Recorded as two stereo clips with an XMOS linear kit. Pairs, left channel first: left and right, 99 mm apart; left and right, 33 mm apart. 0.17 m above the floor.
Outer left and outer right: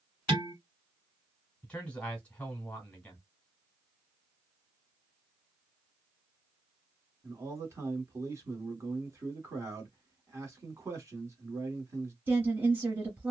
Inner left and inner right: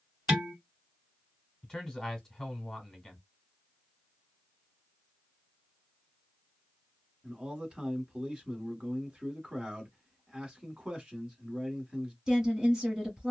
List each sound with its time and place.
0.3 s dishes clattering: 55° right (ahead or behind), 1.5 m
1.6 s a man speaking: 15° left (ahead or behind), 1.1 m
7.2 s a man speaking: 30° right (ahead or behind), 1.2 m
12.3 s a woman speaking: 20° right (ahead or behind), 1.4 m